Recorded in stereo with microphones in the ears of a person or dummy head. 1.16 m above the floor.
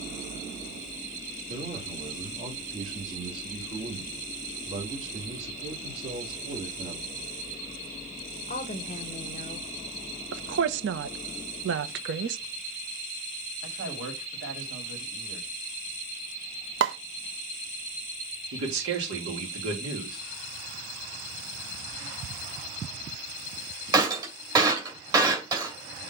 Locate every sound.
1.5 s a man speaking: 40° right (ahead or behind), 2.5 m
8.5 s a woman speaking: 40° left (ahead or behind), 0.9 m
10.3 s a woman speaking: 65° right (ahead or behind), 0.8 m
13.6 s a man speaking: 80° right, 3 m
16.8 s a pop: 70° right (ahead or behind), 0.7 m
18.5 s a man speaking: 70° right (ahead or behind), 2 m
23.9 s breaking glass: 25° right (ahead or behind), 2 m